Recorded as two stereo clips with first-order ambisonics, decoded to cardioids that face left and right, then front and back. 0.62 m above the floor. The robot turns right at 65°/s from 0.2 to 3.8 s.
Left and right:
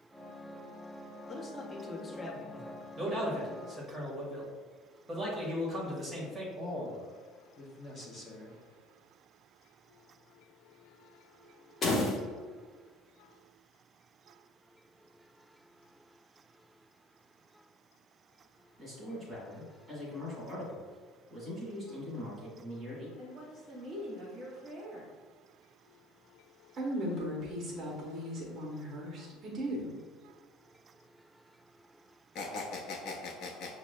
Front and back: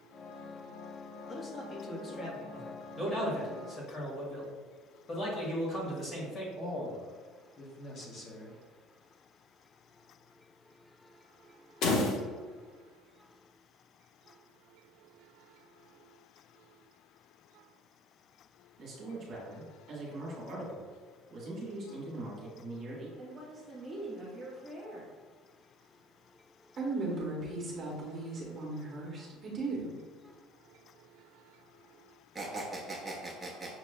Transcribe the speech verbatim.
Let us not be too extravagant. No doubt of it, said Colonel Woodville. But likely he will come to the same fate. All, if necessary. The storage wrapper, as a commercial article, was introduced into the market in the year eight. And what is the meaning of your prayer? I remember a piece about the leaves at Warmenhurst. I do.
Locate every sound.
1.3 s a man speaking: 35° right, 0.6 m; by 2.9 s 70° left, 0.6 m
3.0 s a man speaking: 85° right, 1.1 m; by 6.5 s 30° right, 1.1 m
6.6 s a man speaking: 35° left, 0.6 m
11.8 s a door slam: 30° left, 0.6 m
18.8 s a man speaking: 160° right, 1.2 m
23.2 s a woman speaking: 130° right, 1.2 m
26.8 s a woman speaking: 140° right, 0.8 m
32.4 s a squeak: 100° left, 0.7 m